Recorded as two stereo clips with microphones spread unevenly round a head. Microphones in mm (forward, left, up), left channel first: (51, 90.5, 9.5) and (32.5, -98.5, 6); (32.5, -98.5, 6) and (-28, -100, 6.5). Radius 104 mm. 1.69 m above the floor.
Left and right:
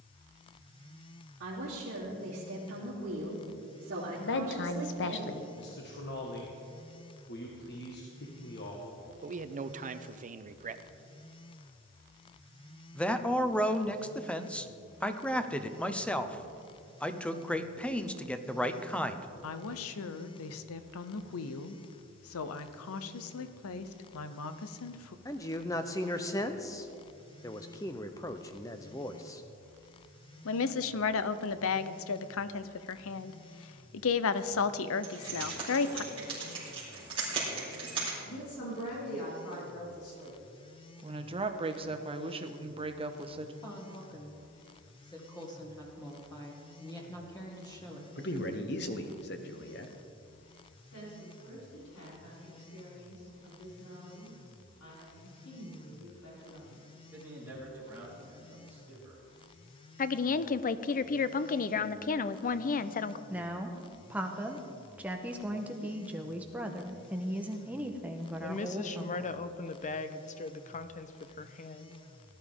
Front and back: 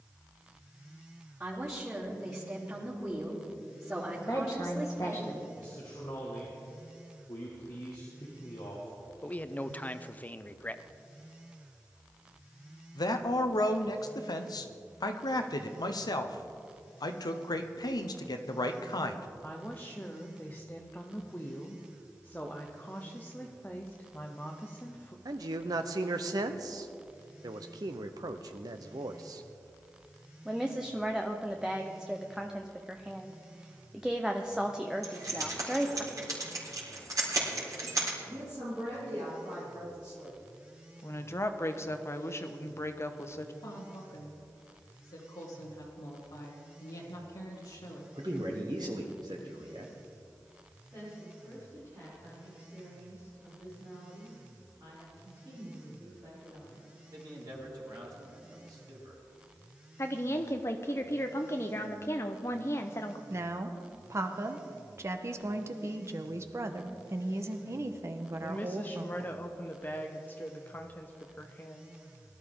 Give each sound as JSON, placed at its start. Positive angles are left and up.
{"t": 1.4, "sound": "a woman speaking", "azimuth_deg": -130, "distance_m": 3.0}
{"t": 4.2, "sound": "a woman speaking", "azimuth_deg": 65, "distance_m": 1.1}
{"t": 5.5, "sound": "a man speaking", "azimuth_deg": 55, "distance_m": 1.5}
{"t": 9.2, "sound": "a man speaking", "azimuth_deg": -55, "distance_m": 0.6}
{"t": 12.9, "sound": "a man speaking", "azimuth_deg": 0, "distance_m": 0.8}
{"t": 19.4, "sound": "a woman speaking", "azimuth_deg": 85, "distance_m": 0.7}
{"t": 25.2, "sound": "a man speaking", "azimuth_deg": 160, "distance_m": 0.6}
{"t": 30.4, "sound": "a woman speaking", "azimuth_deg": 95, "distance_m": 0.6}
{"t": 35.0, "sound": "keys jangling", "azimuth_deg": -165, "distance_m": 4.0}
{"t": 38.2, "sound": "a woman speaking", "azimuth_deg": 115, "distance_m": 4.0}
{"t": 41.0, "sound": "a woman speaking", "azimuth_deg": -35, "distance_m": 1.0}
{"t": 43.6, "sound": "a woman speaking", "azimuth_deg": 15, "distance_m": 1.6}
{"t": 48.2, "sound": "a man speaking", "azimuth_deg": 130, "distance_m": 1.0}
{"t": 50.9, "sound": "a woman speaking", "azimuth_deg": 110, "distance_m": 5.5}
{"t": 57.1, "sound": "a man speaking", "azimuth_deg": -175, "distance_m": 3.5}
{"t": 60.0, "sound": "a woman speaking", "azimuth_deg": 50, "distance_m": 0.5}
{"t": 63.3, "sound": "a woman speaking", "azimuth_deg": -175, "distance_m": 0.8}
{"t": 68.4, "sound": "a woman speaking", "azimuth_deg": 60, "distance_m": 0.6}